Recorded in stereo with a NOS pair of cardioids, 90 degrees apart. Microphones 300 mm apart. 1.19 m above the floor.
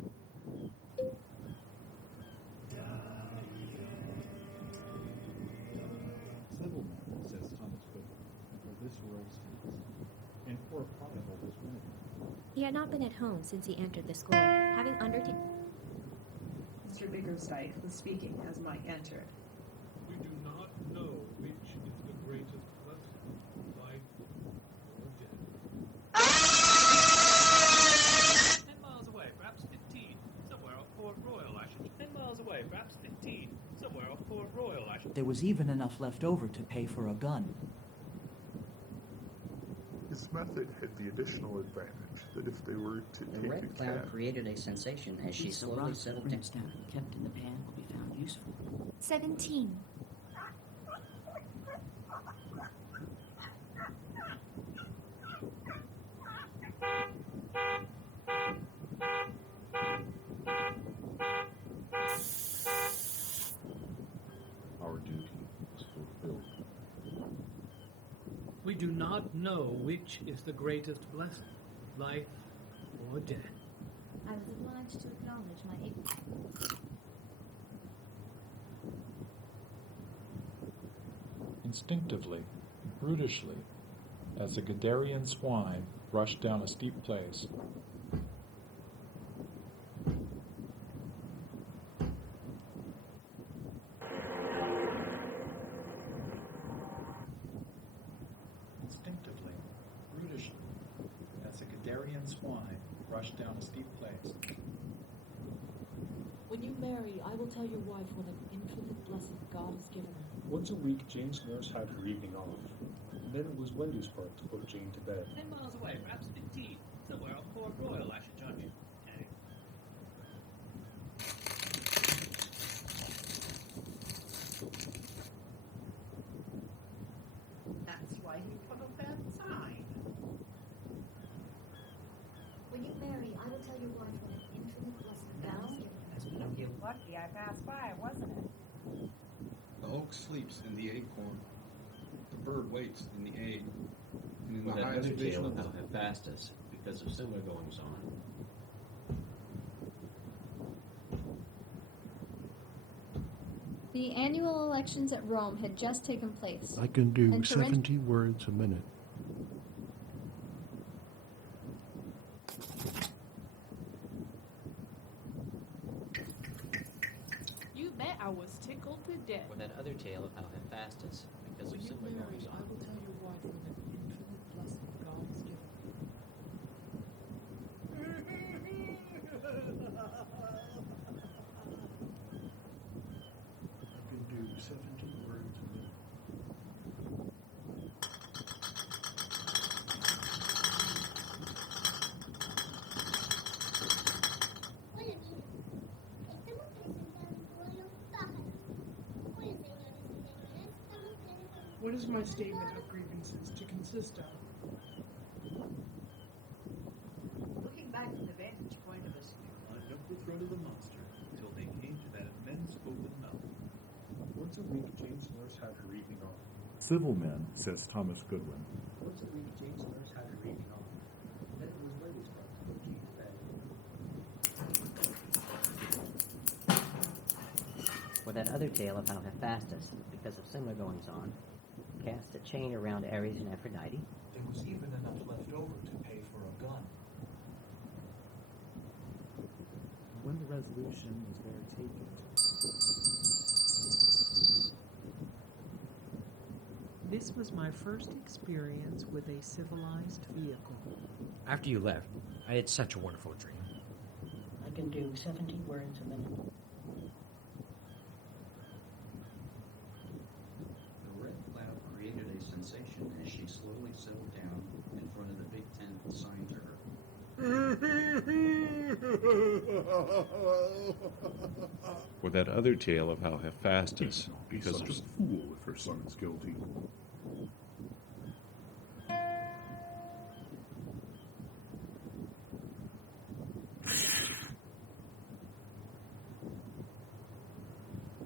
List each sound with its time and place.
1.0 s a cowbell: 15° left, 0.7 m
2.7 s singing: 30° right, 3.5 m
6.5 s a man speaking: 15° right, 1.5 m
12.6 s a woman speaking: 50° right, 0.6 m
14.3 s a guitar: 50° right, 0.7 m
16.8 s a woman speaking: 35° right, 3.5 m
20.1 s a man speaking: 45° right, 3.5 m
26.1 s a scream: straight ahead, 1.2 m
28.7 s a man speaking: 60° right, 1.2 m
32.0 s a man speaking: 25° left, 1.2 m
35.1 s a man speaking: straight ahead, 0.8 m
40.1 s a man speaking: 10° right, 0.8 m
43.3 s a man speaking: 35° right, 1.5 m
45.4 s a man speaking: 60° left, 0.9 m
49.0 s a woman speaking: 60° right, 0.9 m
50.3 s a squeak: 10° left, 0.8 m
56.8 s an alarm: 5° right, 0.7 m
62.1 s a hiss: 45° right, 0.5 m
64.8 s a man speaking: straight ahead, 0.8 m
68.6 s a man speaking: 45° right, 1.2 m
74.3 s a woman speaking: 45° right, 1.2 m
76.0 s chewing: 50° right, 0.8 m
81.6 s a man speaking: 20° right, 0.9 m
88.1 s a thud: 50° right, 1.8 m
94.0 s a whoosh: 5° right, 0.8 m
98.8 s a man speaking: 40° right, 2.5 m
104.4 s a finger snap: 55° right, 2 m
106.5 s a woman speaking: 20° left, 1.4 m
110.5 s a man speaking: 20° right, 1.9 m
115.4 s a man speaking: 30° right, 2.5 m
121.2 s a crack: 35° left, 0.9 m
127.9 s a woman speaking: 55° right, 4 m
132.7 s a woman speaking: 60° right, 4.5 m
135.3 s a man speaking: 65° right, 4 m
136.8 s a woman speaking: 5° left, 2.0 m
139.8 s a man speaking: 35° right, 1.8 m
144.7 s a man speaking: 40° right, 1.5 m
147.0 s a thud: 20° right, 1.7 m
153.9 s a woman speaking: 15° left, 1.0 m
156.8 s a man speaking: 60° right, 0.5 m
162.5 s writing: 65° right, 0.8 m
166.1 s dripping: 70° right, 4 m
167.7 s a woman speaking: 70° left, 0.9 m
169.5 s a man speaking: straight ahead, 1.9 m
171.7 s a woman speaking: 45° right, 2 m
177.9 s laughter: 55° right, 1.5 m
183.9 s a man speaking: 50° right, 2 m
188.0 s a rattle: 55° left, 1.0 m
194.9 s a child speaking: 65° right, 4.5 m
201.8 s a woman speaking: 35° right, 2 m
207.6 s a man speaking: 60° right, 4 m
209.4 s a man speaking: 45° right, 2.5 m
214.4 s a man speaking: 10° right, 1.7 m
216.8 s a man speaking: 10° right, 0.9 m
219.0 s a man speaking: 55° right, 2.5 m
224.4 s scissors: 55° left, 0.6 m
228.3 s a man speaking: straight ahead, 0.7 m
234.3 s a man speaking: 65° right, 4 m
240.1 s a man speaking: 5° left, 0.7 m
242.4 s a bell: 45° right, 2.5 m
247.1 s a woman speaking: 45° right, 0.9 m
251.5 s a man speaking: 60° right, 0.7 m
254.6 s a man speaking: 5° left, 2 m
261.0 s a man speaking: 60° right, 3 m
267.4 s laughter: 55° right, 0.8 m
272.2 s a man speaking: 35° left, 0.6 m
274.0 s a man speaking: 30° left, 0.8 m
279.1 s a guitar: 20° left, 1.7 m
283.8 s a drill: 10° right, 2 m